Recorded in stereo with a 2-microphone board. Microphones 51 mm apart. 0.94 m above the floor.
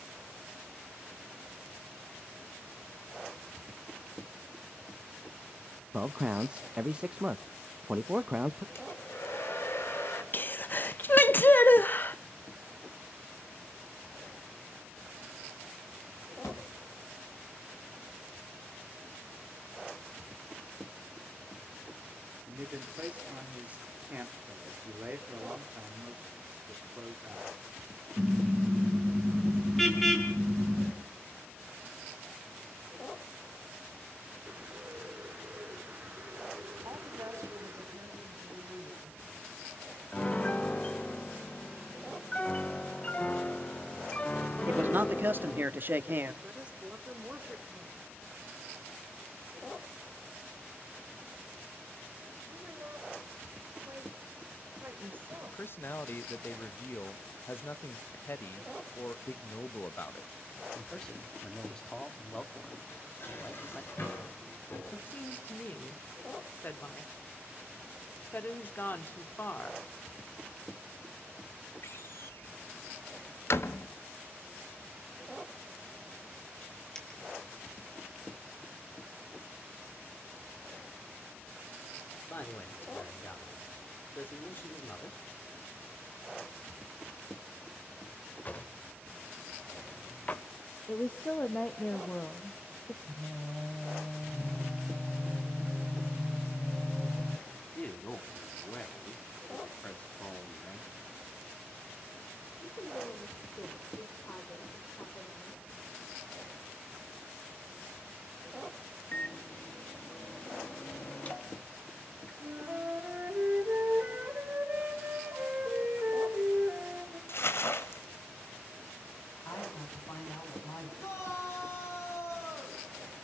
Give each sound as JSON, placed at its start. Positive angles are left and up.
{"t": 5.9, "sound": "a man speaking", "side_deg": -25, "distance_m": 0.7}
{"t": 8.8, "sound": "a hair dryer", "side_deg": 55, "distance_m": 3.0}
{"t": 10.3, "sound": "a sneeze", "side_deg": 40, "distance_m": 0.5}
{"t": 16.4, "sound": "a thud", "side_deg": 85, "distance_m": 4.0}
{"t": 22.5, "sound": "a man speaking", "side_deg": -30, "distance_m": 3.0}
{"t": 28.2, "sound": "a car horn", "side_deg": 5, "distance_m": 5.0}
{"t": 34.5, "sound": "a bird", "side_deg": -25, "distance_m": 5.5}
{"t": 36.9, "sound": "a woman speaking", "side_deg": -80, "distance_m": 6.0}
{"t": 40.1, "sound": "a piano", "side_deg": 25, "distance_m": 0.8}
{"t": 44.7, "sound": "a man speaking", "side_deg": -45, "distance_m": 1.8}
{"t": 46.4, "sound": "a woman speaking", "side_deg": -20, "distance_m": 3.0}
{"t": 52.5, "sound": "a woman speaking", "side_deg": -40, "distance_m": 3.5}
{"t": 55.3, "sound": "a man speaking", "side_deg": 50, "distance_m": 0.8}
{"t": 60.8, "sound": "a man speaking", "side_deg": 15, "distance_m": 2.0}
{"t": 62.9, "sound": "dishes clattering", "side_deg": 50, "distance_m": 9.5}
{"t": 64.9, "sound": "a woman speaking", "side_deg": 45, "distance_m": 2.0}
{"t": 71.8, "sound": "a door slam", "side_deg": 60, "distance_m": 1.1}
{"t": 77.0, "sound": "a dropped coin", "side_deg": 10, "distance_m": 5.5}
{"t": 82.3, "sound": "a man speaking", "side_deg": 45, "distance_m": 3.5}
{"t": 88.5, "sound": "a drawer", "side_deg": 35, "distance_m": 1.1}
{"t": 90.9, "sound": "a woman speaking", "side_deg": 35, "distance_m": 1.2}
{"t": 93.1, "sound": "singing", "side_deg": 25, "distance_m": 1.4}
{"t": 97.5, "sound": "a man speaking", "side_deg": 30, "distance_m": 3.0}
{"t": 102.6, "sound": "a woman speaking", "side_deg": 40, "distance_m": 4.0}
{"t": 109.1, "sound": "a microwave", "side_deg": 35, "distance_m": 1.6}
{"t": 112.4, "sound": "a flute", "side_deg": -30, "distance_m": 6.5}
{"t": 117.3, "sound": "crumpling", "side_deg": 55, "distance_m": 1.1}
{"t": 119.5, "sound": "a man speaking", "side_deg": 85, "distance_m": 8.5}
{"t": 121.0, "sound": "a shout", "side_deg": 60, "distance_m": 8.5}